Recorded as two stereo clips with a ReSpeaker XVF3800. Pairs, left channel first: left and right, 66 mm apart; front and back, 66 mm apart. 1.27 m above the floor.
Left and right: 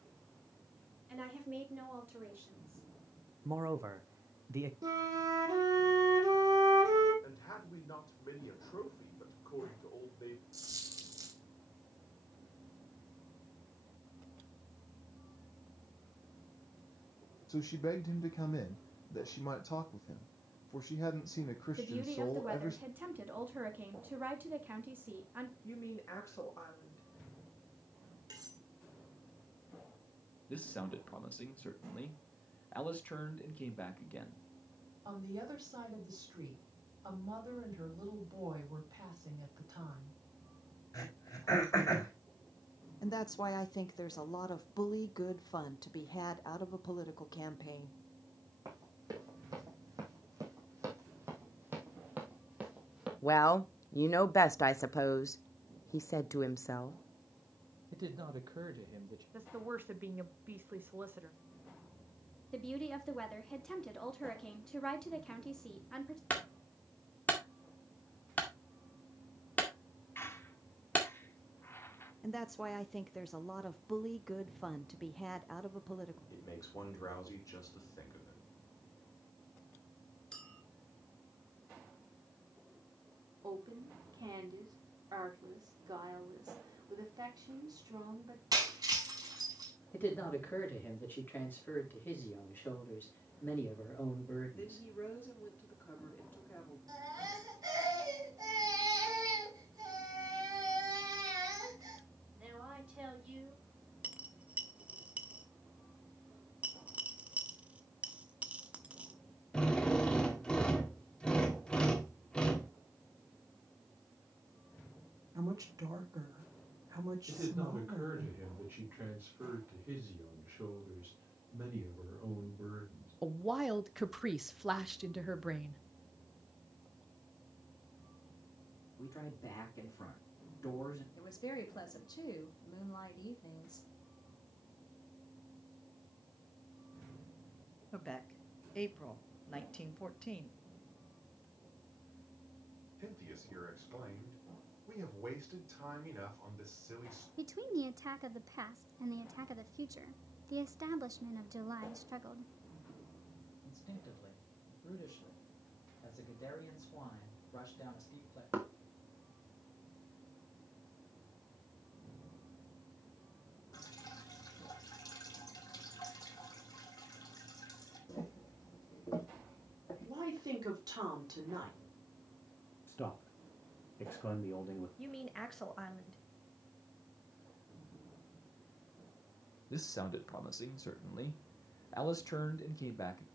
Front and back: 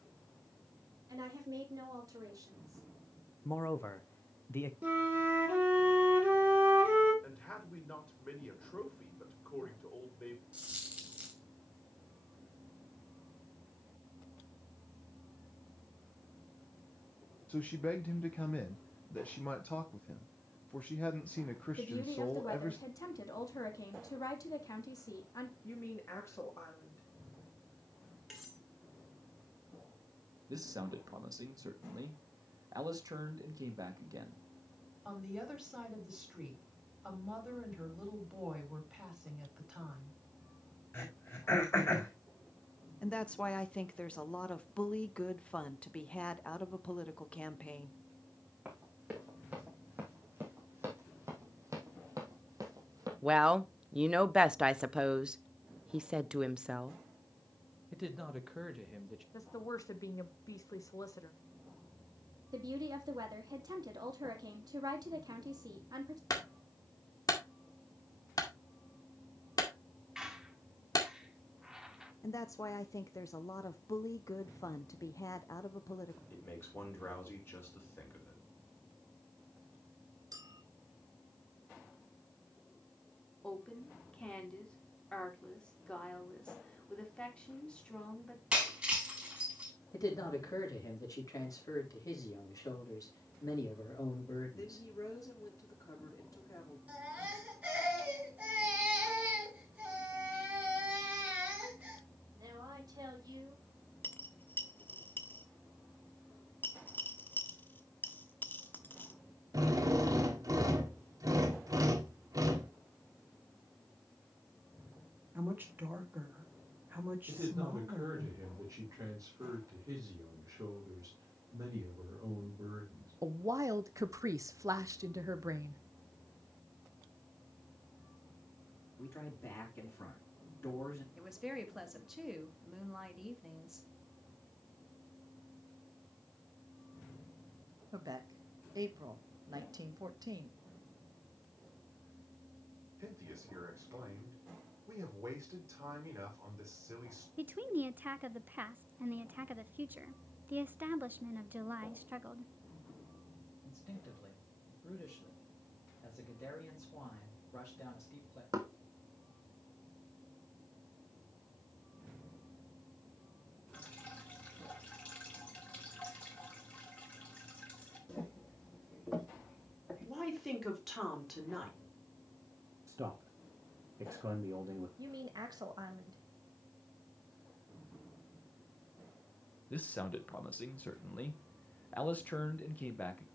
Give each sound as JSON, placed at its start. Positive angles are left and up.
{"t": 1.1, "sound": "a woman speaking", "azimuth_deg": -160, "distance_m": 4.0}
{"t": 3.5, "sound": "a man speaking", "azimuth_deg": -50, "distance_m": 0.8}
{"t": 4.8, "sound": "a flute", "azimuth_deg": -115, "distance_m": 2.0}
{"t": 7.2, "sound": "a man speaking", "azimuth_deg": 70, "distance_m": 3.0}
{"t": 10.5, "sound": "a dropped coin", "azimuth_deg": -110, "distance_m": 2.0}
{"t": 17.5, "sound": "a man speaking", "azimuth_deg": 70, "distance_m": 0.8}
{"t": 21.8, "sound": "a woman speaking", "azimuth_deg": -30, "distance_m": 2.0}
{"t": 25.6, "sound": "a woman speaking", "azimuth_deg": 45, "distance_m": 3.0}
{"t": 28.3, "sound": "cutlery clinking", "azimuth_deg": -95, "distance_m": 2.5}
{"t": 30.5, "sound": "a man speaking", "azimuth_deg": 155, "distance_m": 1.5}
{"t": 35.0, "sound": "a woman speaking", "azimuth_deg": -100, "distance_m": 4.5}
{"t": 40.9, "sound": "throat clearing", "azimuth_deg": 55, "distance_m": 4.5}
{"t": 43.0, "sound": "a woman speaking", "azimuth_deg": 70, "distance_m": 0.9}
{"t": 48.6, "sound": "running footsteps", "azimuth_deg": -110, "distance_m": 5.0}
{"t": 53.2, "sound": "a woman speaking", "azimuth_deg": 105, "distance_m": 0.5}
{"t": 57.9, "sound": "a man speaking", "azimuth_deg": -95, "distance_m": 1.2}
{"t": 59.3, "sound": "a woman speaking", "azimuth_deg": -30, "distance_m": 1.1}
{"t": 62.5, "sound": "a woman speaking", "azimuth_deg": 170, "distance_m": 2.0}
{"t": 66.3, "sound": "a clunk", "azimuth_deg": 25, "distance_m": 1.9}
{"t": 70.2, "sound": "a squeak", "azimuth_deg": 105, "distance_m": 0.9}
{"t": 72.2, "sound": "a woman speaking", "azimuth_deg": 5, "distance_m": 0.5}
{"t": 76.3, "sound": "a man speaking", "azimuth_deg": 55, "distance_m": 4.0}
{"t": 80.3, "sound": "a clink", "azimuth_deg": 165, "distance_m": 2.0}
{"t": 83.4, "sound": "a woman speaking", "azimuth_deg": -75, "distance_m": 3.0}
{"t": 88.5, "sound": "breaking glass", "azimuth_deg": -110, "distance_m": 5.5}
{"t": 89.9, "sound": "a man speaking", "azimuth_deg": 30, "distance_m": 3.5}
{"t": 94.5, "sound": "a woman speaking", "azimuth_deg": 30, "distance_m": 3.5}
{"t": 96.9, "sound": "a baby crying", "azimuth_deg": -115, "distance_m": 5.0}
{"t": 102.3, "sound": "a woman speaking", "azimuth_deg": -160, "distance_m": 4.0}
{"t": 104.0, "sound": "a dropped coin", "azimuth_deg": -35, "distance_m": 0.9}
{"t": 109.5, "sound": "a drill", "azimuth_deg": 165, "distance_m": 1.3}
{"t": 115.3, "sound": "a woman speaking", "azimuth_deg": -120, "distance_m": 2.5}
{"t": 117.3, "sound": "a man speaking", "azimuth_deg": -150, "distance_m": 4.0}
{"t": 123.2, "sound": "a woman speaking", "azimuth_deg": -175, "distance_m": 0.7}
{"t": 129.0, "sound": "a man speaking", "azimuth_deg": 50, "distance_m": 4.0}
{"t": 131.1, "sound": "a woman speaking", "azimuth_deg": 95, "distance_m": 1.8}
{"t": 137.9, "sound": "a woman speaking", "azimuth_deg": 165, "distance_m": 1.1}
{"t": 143.0, "sound": "a man speaking", "azimuth_deg": -135, "distance_m": 3.5}
{"t": 147.4, "sound": "a woman speaking", "azimuth_deg": -120, "distance_m": 0.5}
{"t": 153.7, "sound": "a man speaking", "azimuth_deg": 50, "distance_m": 2.5}
{"t": 158.5, "sound": "knocking", "azimuth_deg": -150, "distance_m": 1.5}
{"t": 163.7, "sound": "dripping", "azimuth_deg": 70, "distance_m": 2.5}
{"t": 168.1, "sound": "footsteps", "azimuth_deg": 70, "distance_m": 2.5}
{"t": 170.1, "sound": "a woman speaking", "azimuth_deg": -95, "distance_m": 4.0}
{"t": 172.9, "sound": "a man speaking", "azimuth_deg": 150, "distance_m": 1.3}
{"t": 175.0, "sound": "a woman speaking", "azimuth_deg": 170, "distance_m": 1.6}
{"t": 179.7, "sound": "a man speaking", "azimuth_deg": 65, "distance_m": 1.3}